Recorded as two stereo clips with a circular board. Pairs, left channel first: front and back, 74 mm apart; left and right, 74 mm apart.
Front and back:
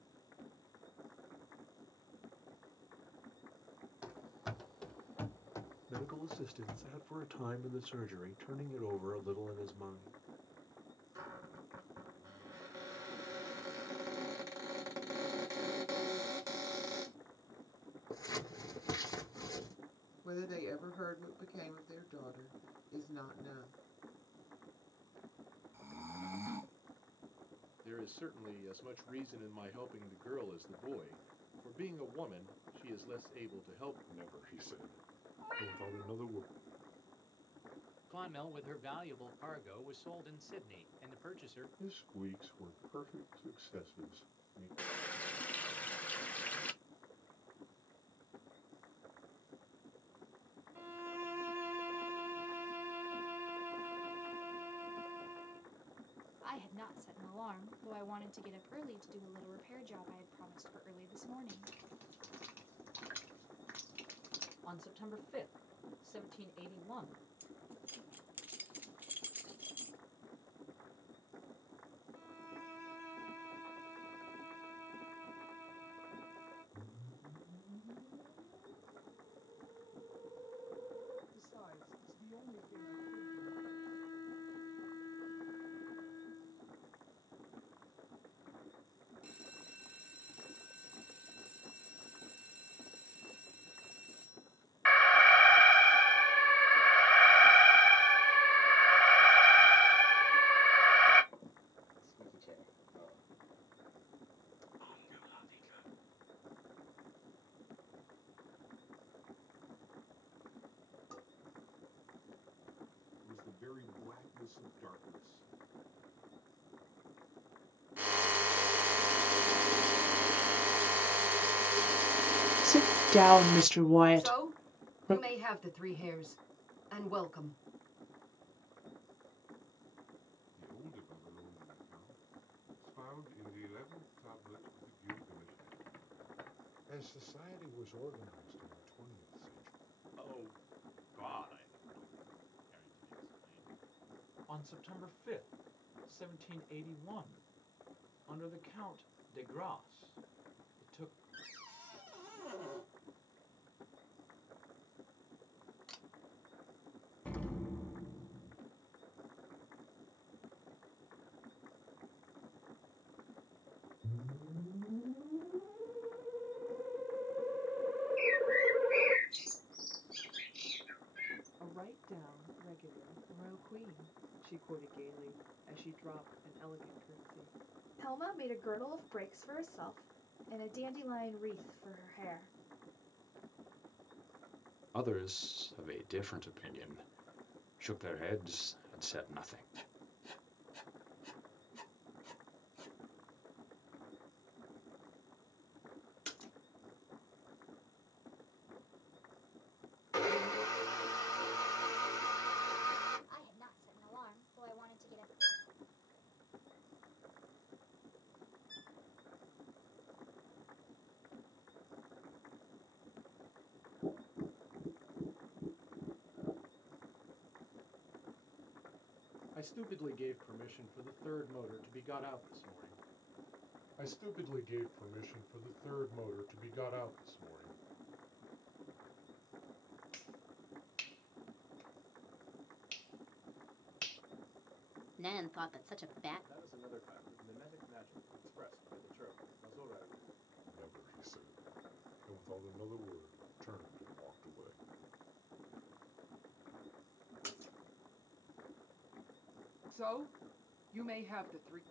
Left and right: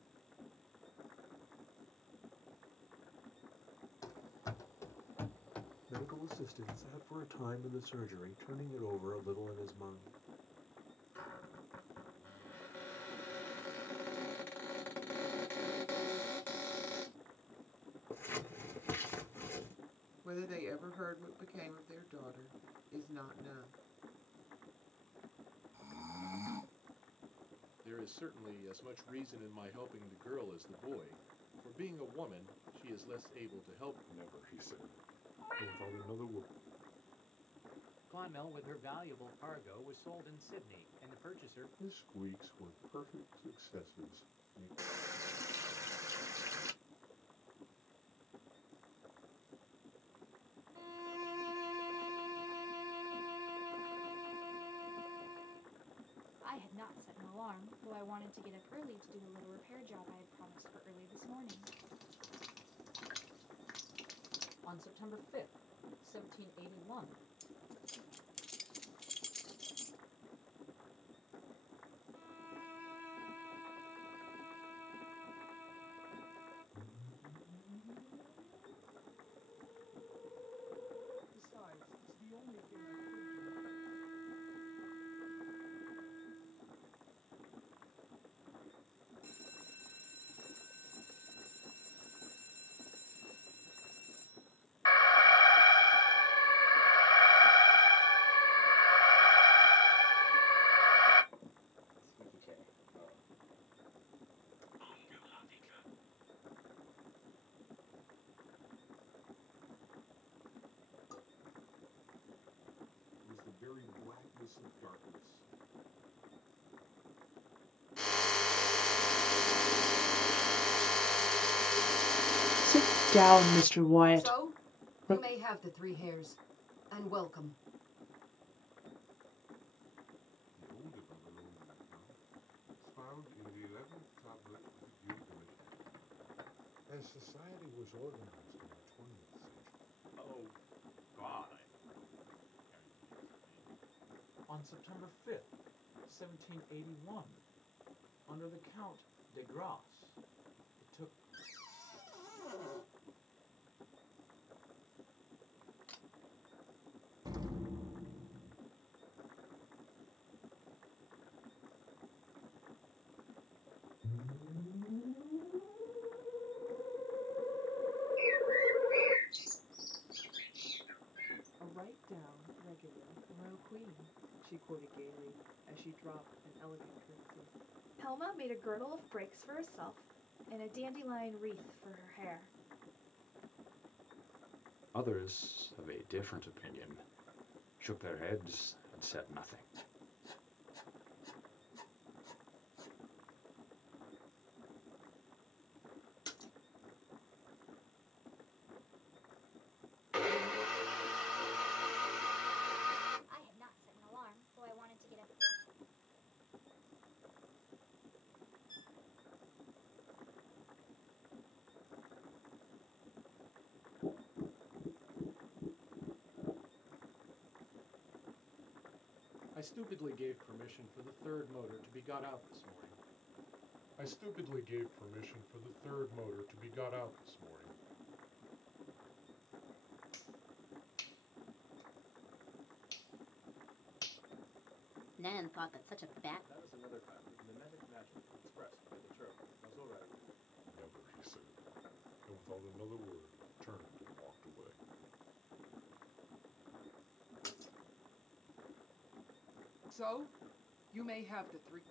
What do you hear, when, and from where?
4.0 s running footsteps: 110° left, 0.8 m; by 6.9 s 15° right, 1.1 m
5.9 s a man speaking: 105° left, 1.1 m
11.2 s a cupboard door: 150° left, 1.6 m
18.1 s scissors: 30° left, 1.4 m
20.2 s a woman speaking: 15° right, 1.8 m
25.7 s snoring: 130° right, 0.6 m
27.8 s a man speaking: 145° right, 0.7 m
34.1 s a man speaking: 120° left, 1.0 m
35.4 s a cat meowing: 145° left, 2 m
38.1 s a man speaking: 90° left, 0.8 m
41.8 s a man speaking: 100° left, 2 m
44.8 s a running tap: 65° right, 0.5 m
50.8 s a violin: 125° right, 0.6 m
56.4 s a woman speaking: 105° right, 1.0 m
61.5 s dripping: straight behind, 1.1 m
64.7 s a man speaking: 80° left, 1.8 m
67.4 s keys jangling: 165° left, 0.5 m
72.1 s a violin: 150° right, 1.3 m
76.7 s a whoosh: 145° left, 0.8 m
81.3 s a woman speaking: 10° left, 1.9 m
82.7 s a flute: 5° right, 1.7 m
89.2 s a bell: 120° right, 0.8 m
94.8 s an alarm: 75° left, 2 m
101.3 s a squeak: 35° left, 1.2 m
104.8 s whispering: 5° right, 1.8 m
111.1 s a bell: 75° left, 2.5 m
113.2 s a man speaking: 55° left, 2 m
118.0 s a drill: 160° left, 0.8 m
122.6 s a woman speaking: 110° left, 0.8 m
124.2 s a woman speaking: 75° left, 2.5 m
130.6 s a man speaking: 125° left, 2 m
135.1 s typing on a keyboard: 65° right, 0.8 m
136.9 s a man speaking: 95° right, 1.5 m
140.2 s a man speaking: 85° left, 0.9 m
144.5 s a man speaking: 70° left, 1.7 m
151.3 s a cupboard door: 125° left, 2 m
155.9 s a camera shutter: 70° left, 1.1 m
157.2 s an explosion: 70° right, 0.8 m
164.0 s a whoosh: 105° left, 0.6 m
168.2 s a bird: 80° left, 1.2 m
171.6 s a woman speaking: 135° right, 0.7 m
178.0 s a woman speaking: 20° left, 1.4 m
184.9 s a man speaking: 100° left, 0.8 m
189.7 s writing: 80° left, 2.5 m
196.2 s a splash: 75° left, 1.8 m
200.1 s a blender: 15° right, 2.0 m
203.3 s a woman speaking: 25° right, 1.5 m
205.4 s a violin: 45° right, 0.6 m
208.7 s a violin: 75° left, 2.5 m
214.0 s tapping: 105° left, 1.8 m
219.6 s a man speaking: 15° right, 1.1 m
224.0 s a man speaking: 5° right, 2 m
230.1 s a finger snap: 75° left, 2.5 m
235.2 s a woman speaking: 120° left, 0.7 m
236.5 s a man speaking: 140° left, 1.5 m
240.7 s a man speaking: 165° right, 1.1 m
247.4 s a splash: 125° left, 1.8 m
249.9 s a woman speaking: 170° left, 1.0 m